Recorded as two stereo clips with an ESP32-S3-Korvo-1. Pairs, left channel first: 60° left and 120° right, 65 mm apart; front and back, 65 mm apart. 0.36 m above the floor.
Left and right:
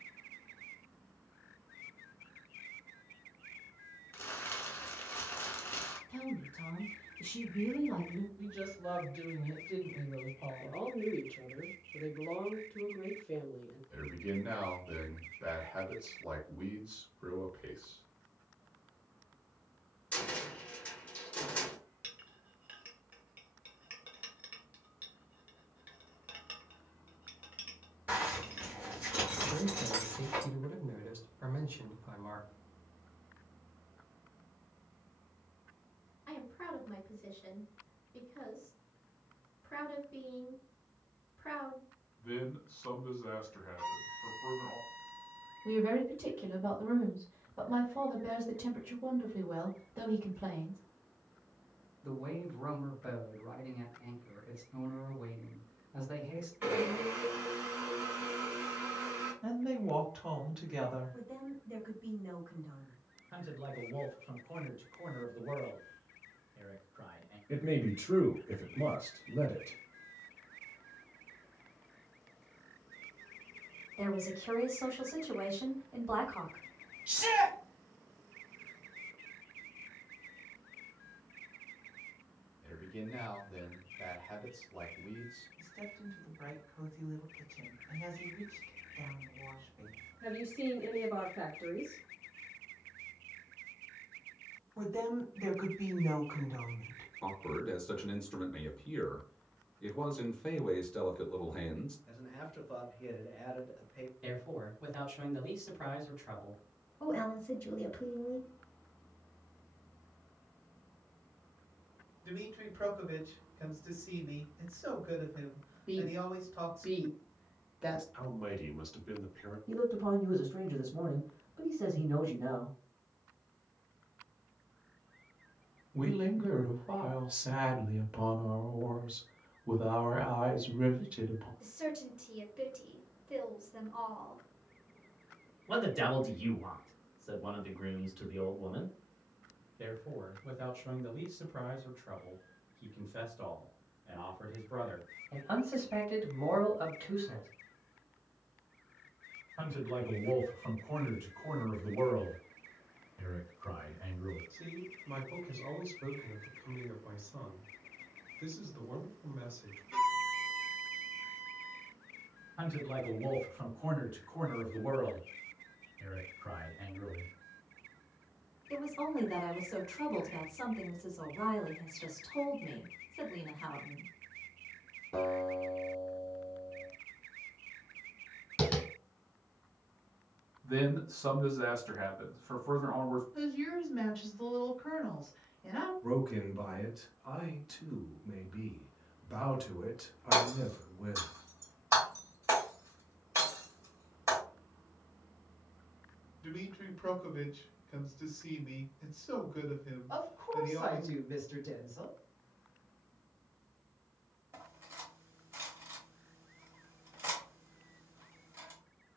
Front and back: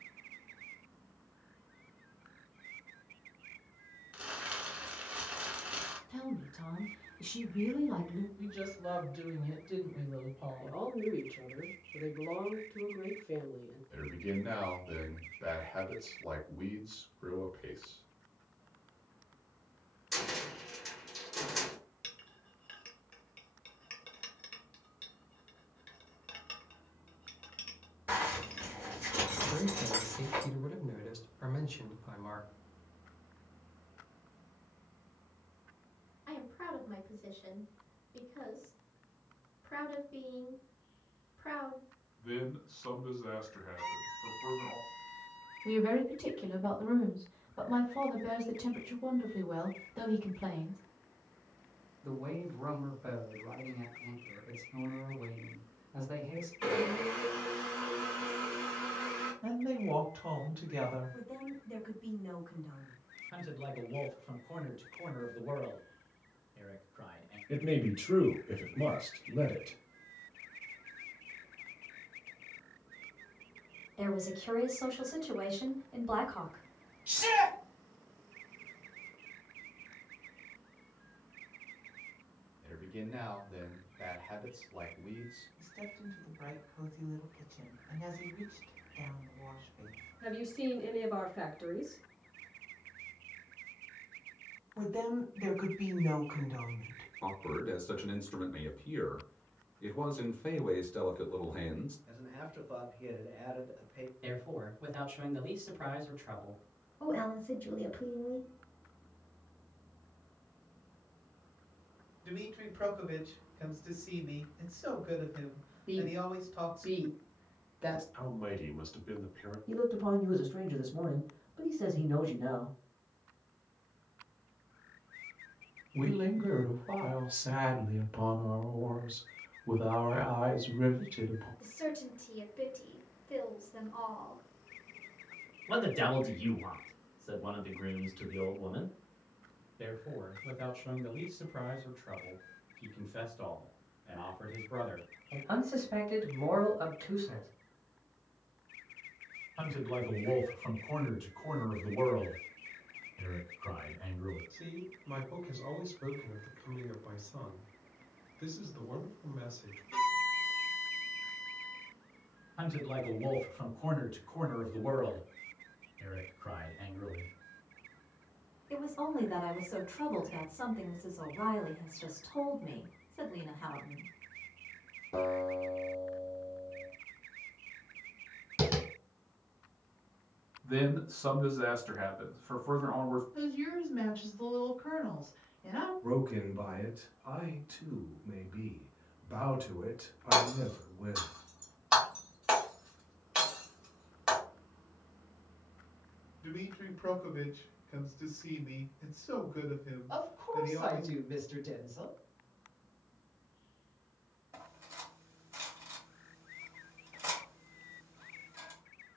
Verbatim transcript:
Tell me, Tom, is she really like Luke? We just loved doing it, didn't we, Lily Paul? They all knew each other, so they belonged to a great family. And better begin now, then. Bad habits, like weeds, grow apace. Very things Peter would have noticed are mentioned by Mark. I am proud of my position because proud of being proud. Then some disaster happened. For further... We are very particular about the rooms, but my father bears the temperature wonderfully well, though he complains. The wave rummer bird riding at anchor its owner awaiting, as they hasten. And they walked home together. With them, there could be no condone. Hunted like a wolf from corner to corner of the world, Eric cried. It may be true. If it must, let it. There was a curious social situation in Black Hawk. Shit! Better begin now, then. Bad habits, like weeds. He stepped into the bright, cozy little kitchen, and as he reached down the wash bay... Have you seen any of our factories? With them, there could be no condonement. Awkward as such an instrument may appear, it was in Feyway's delicate little hands. As an afterthought, he had added a paper. Therefore, without showing the least surprise or trouble. Oh, Ellen, said Julia pleadingly. Dmitri Prokofiev comes to see me. It's so good of him. B. And he always talks... B. That's... Almighty must have been the parent. He looked upon you as a stranger this morning, but he says he knows you now. We lingered a while sadly upon our oars, with our eyes riveted upon... The certainty of pity fills them all. What the devil do you want? Said one of the grooms to the old woman. Therefore, without showing the least surprise or trouble, he confessed all, and offered his brother an unsuspected moral obtuseness. Hunted like a wolf from corner to corner of the world, Eric cried angrily. See, my book has always spoken of the coming of my son. This is the wonderful message. Hunted like a wolf from corner to corner of the world, Eric cried angrily. It was only that I was so troubled about something Missus O'Reilly has just told me, said Lena Houghton. Then some disaster happened. For further onwards... Because yours matches the little colonel's, and I'm... Broken by it, I too may be. Bow to it, I never will. Dmitri Prokofiev comes to see me. It's so good of him. Of course I always... do, Mister Denzel.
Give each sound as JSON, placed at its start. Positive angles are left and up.
{"t": 4.1, "sound": "crumpling", "azimuth_deg": 115, "distance_m": 0.5}
{"t": 6.1, "sound": "a woman speaking", "azimuth_deg": 65, "distance_m": 1.2}
{"t": 8.4, "sound": "a woman speaking", "azimuth_deg": -120, "distance_m": 1.3}
{"t": 10.6, "sound": "a woman speaking", "azimuth_deg": 35, "distance_m": 0.9}
{"t": 13.9, "sound": "a man speaking", "azimuth_deg": -90, "distance_m": 0.8}
{"t": 20.1, "sound": "a cupboard door", "azimuth_deg": 95, "distance_m": 0.6}
{"t": 22.0, "sound": "a clink", "azimuth_deg": -65, "distance_m": 0.6}
{"t": 28.1, "sound": "a zipper", "azimuth_deg": -150, "distance_m": 1.7}
{"t": 29.4, "sound": "a man speaking", "azimuth_deg": -90, "distance_m": 1.0}
{"t": 36.3, "sound": "a woman speaking", "azimuth_deg": 15, "distance_m": 1.5}
{"t": 42.2, "sound": "a man speaking", "azimuth_deg": 75, "distance_m": 1.0}
{"t": 43.8, "sound": "a violin", "azimuth_deg": -95, "distance_m": 1.1}
{"t": 45.6, "sound": "a woman speaking", "azimuth_deg": -115, "distance_m": 1.1}
{"t": 52.0, "sound": "a man speaking", "azimuth_deg": 175, "distance_m": 1.3}
{"t": 56.6, "sound": "a blender", "azimuth_deg": -75, "distance_m": 1.5}
{"t": 59.4, "sound": "a woman speaking", "azimuth_deg": -175, "distance_m": 0.9}
{"t": 61.1, "sound": "a woman speaking", "azimuth_deg": -80, "distance_m": 1.6}
{"t": 63.3, "sound": "a man speaking", "azimuth_deg": -95, "distance_m": 0.9}
{"t": 67.5, "sound": "a man speaking", "azimuth_deg": -100, "distance_m": 1.4}
{"t": 74.0, "sound": "a woman speaking", "azimuth_deg": -90, "distance_m": 1.8}
{"t": 77.1, "sound": "a shout", "azimuth_deg": -155, "distance_m": 0.9}
{"t": 82.6, "sound": "a man speaking", "azimuth_deg": 145, "distance_m": 1.5}
{"t": 85.6, "sound": "a woman speaking", "azimuth_deg": -145, "distance_m": 1.7}
{"t": 90.2, "sound": "a woman speaking", "azimuth_deg": -85, "distance_m": 1.3}
{"t": 94.8, "sound": "a woman speaking", "azimuth_deg": -125, "distance_m": 1.5}
{"t": 97.2, "sound": "a man speaking", "azimuth_deg": 15, "distance_m": 0.8}
{"t": 102.1, "sound": "a man speaking", "azimuth_deg": 140, "distance_m": 1.0}
{"t": 104.2, "sound": "a man speaking", "azimuth_deg": 175, "distance_m": 1.6}
{"t": 107.0, "sound": "a woman speaking", "azimuth_deg": 35, "distance_m": 1.3}
{"t": 112.2, "sound": "a man speaking", "azimuth_deg": -135, "distance_m": 1.9}
{"t": 115.9, "sound": "a woman speaking", "azimuth_deg": -170, "distance_m": 0.9}
{"t": 118.1, "sound": "a man speaking", "azimuth_deg": -45, "distance_m": 0.9}
{"t": 119.7, "sound": "a man speaking", "azimuth_deg": -135, "distance_m": 1.7}
{"t": 125.9, "sound": "a woman speaking", "azimuth_deg": -165, "distance_m": 0.8}
{"t": 131.6, "sound": "a woman speaking", "azimuth_deg": -55, "distance_m": 1.0}
{"t": 135.7, "sound": "a man speaking", "azimuth_deg": -50, "distance_m": 1.5}
{"t": 139.8, "sound": "a man speaking", "azimuth_deg": -100, "distance_m": 1.0}
{"t": 145.3, "sound": "a man speaking", "azimuth_deg": -165, "distance_m": 1.2}
{"t": 149.6, "sound": "a man speaking", "azimuth_deg": -90, "distance_m": 1.9}
{"t": 154.5, "sound": "a man speaking", "azimuth_deg": -145, "distance_m": 1.1}
{"t": 159.9, "sound": "a violin", "azimuth_deg": -60, "distance_m": 1.9}
{"t": 162.6, "sound": "a man speaking", "azimuth_deg": -70, "distance_m": 1.9}
{"t": 168.7, "sound": "a woman speaking", "azimuth_deg": -20, "distance_m": 0.9}
{"t": 175.1, "sound": "a guitar", "azimuth_deg": -10, "distance_m": 1.0}
{"t": 178.6, "sound": "tapping", "azimuth_deg": 130, "distance_m": 1.0}
{"t": 180.6, "sound": "a man speaking", "azimuth_deg": -135, "distance_m": 1.8}
{"t": 183.3, "sound": "a woman speaking", "azimuth_deg": -15, "distance_m": 1.2}
{"t": 186.0, "sound": "a man speaking", "azimuth_deg": 160, "distance_m": 0.9}
{"t": 190.3, "sound": "hammering", "azimuth_deg": -110, "distance_m": 1.6}
{"t": 196.4, "sound": "a man speaking", "azimuth_deg": -15, "distance_m": 1.2}
{"t": 200.1, "sound": "a woman speaking", "azimuth_deg": -145, "distance_m": 1.8}
{"t": 204.5, "sound": "cutlery clinking", "azimuth_deg": -150, "distance_m": 0.9}